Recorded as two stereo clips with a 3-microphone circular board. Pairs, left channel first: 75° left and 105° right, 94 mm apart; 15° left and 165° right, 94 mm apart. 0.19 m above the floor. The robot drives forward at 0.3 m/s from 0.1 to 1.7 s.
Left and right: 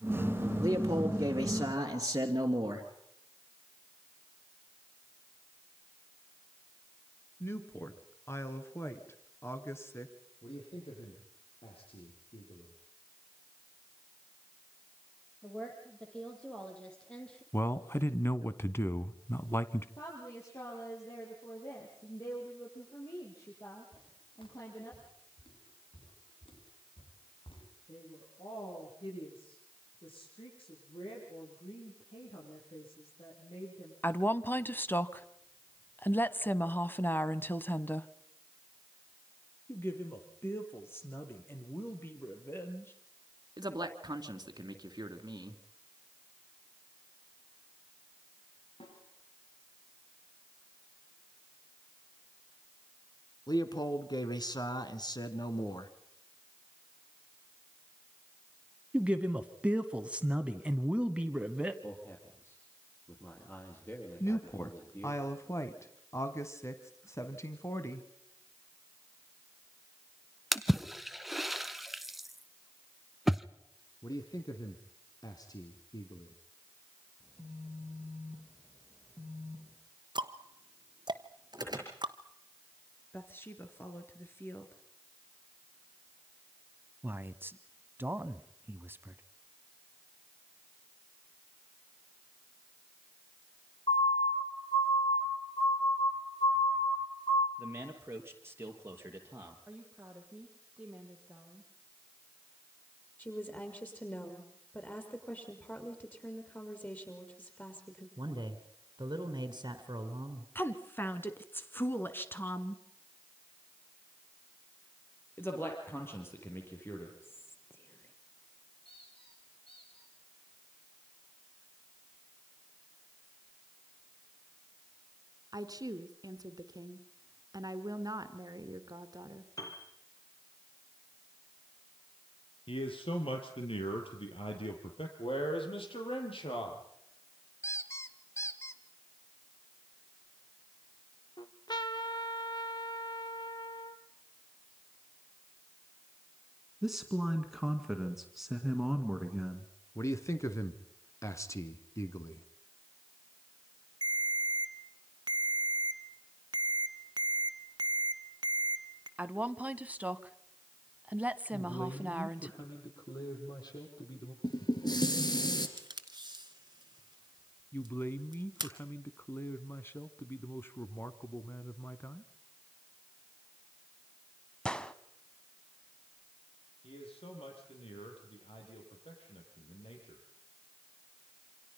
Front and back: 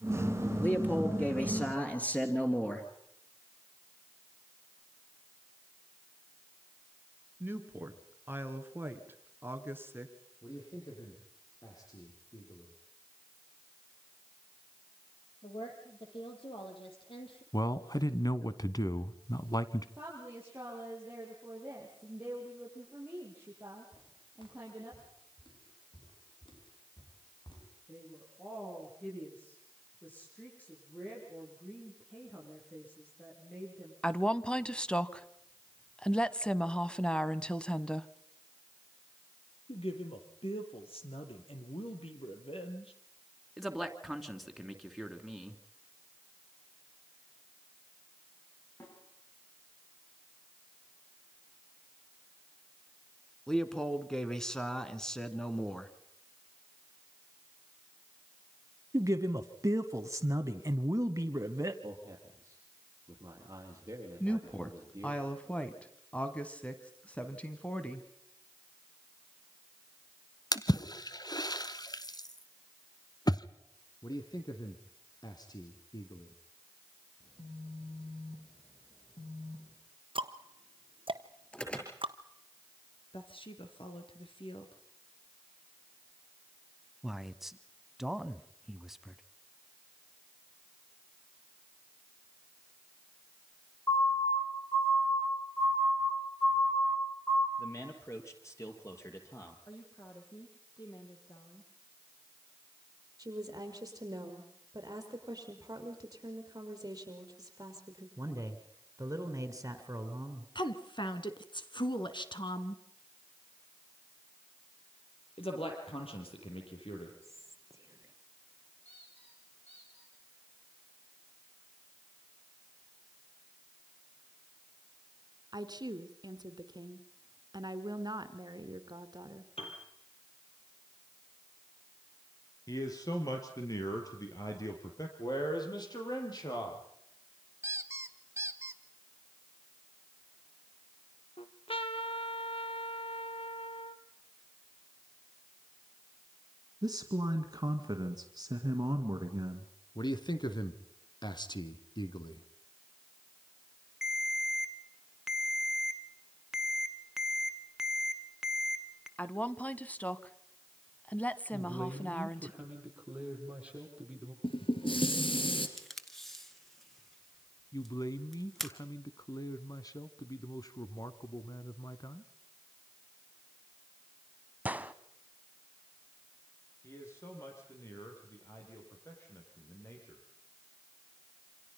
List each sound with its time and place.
0.6 s a man speaking: 55° right, 3.5 m; by 2.9 s 60° right, 3 m
7.4 s a woman speaking: 130° left, 2.5 m
10.4 s a man speaking: 65° left, 7 m
15.4 s a woman speaking: 5° right, 6.5 m
17.5 s a man speaking: 25° left, 1.3 m
20.0 s a woman speaking: 125° left, 6.5 m
23.9 s footsteps: 45° left, 9 m; by 27.7 s 55° left, 7.5 m
27.9 s a woman speaking: 90° left, 9 m
34.0 s a woman speaking: 80° left, 1.0 m
39.7 s a man speaking: 10° left, 4.5 m
43.6 s a man speaking: 75° right, 2.5 m
48.8 s a snare drum: 80° left, 8.5 m
53.5 s a man speaking: 100° left, 2 m
58.9 s a man speaking: 175° right, 1.2 m
61.8 s a man speaking: 140° left, 4.5 m
64.2 s a woman speaking: 80° left, 1.7 m
70.5 s a splash: 20° right, 1.2 m
74.0 s a man speaking: 45° left, 2 m
77.2 s a phone buzzing: 5° left, 10 m
80.2 s ticking: 140° right, 1.2 m
81.5 s an alarm: 60° right, 6 m
83.1 s a woman speaking: 10° left, 3.5 m
87.0 s a man speaking: 85° right, 1.0 m
93.9 s a siren: 75° left, 7.5 m; by 97.5 s 85° left, 11 m
97.6 s a man speaking: 45° right, 5 m
99.7 s a woman speaking: 30° right, 8.5 m
103.2 s a woman speaking: 145° left, 6 m
108.2 s a man speaking: 115° right, 2.5 m
110.5 s a woman speaking: 10° left, 2.5 m
115.4 s a man speaking: 10° left, 6 m
117.2 s whispering: 140° left, 3 m
118.8 s a squeak: 85° left, 8 m
125.5 s a woman speaking: 140° right, 2.0 m
129.6 s a piano: 20° left, 5 m
132.7 s a man speaking: 65° left, 3.5 m
135.2 s a man speaking: 60° left, 6.5 m
137.6 s a squeak: 135° left, 1.2 m
141.4 s a trumpet: 35° left, 1.6 m
146.8 s a man speaking: 170° left, 2 m
149.9 s a man speaking: 25° left, 2 m
154.0 s a ringtone: 80° right, 1.4 m
159.2 s a woman speaking: 45° right, 1.1 m
161.5 s a man speaking: 120° left, 7.5 m
164.4 s dishes clattering: 35° left, 2.5 m
165.8 s tape being pulled: 70° right, 1.8 m
167.7 s a man speaking: 25° left, 1.4 m
174.7 s a gunshot: 145° left, 1.1 m
176.8 s a man speaking: 75° left, 7.5 m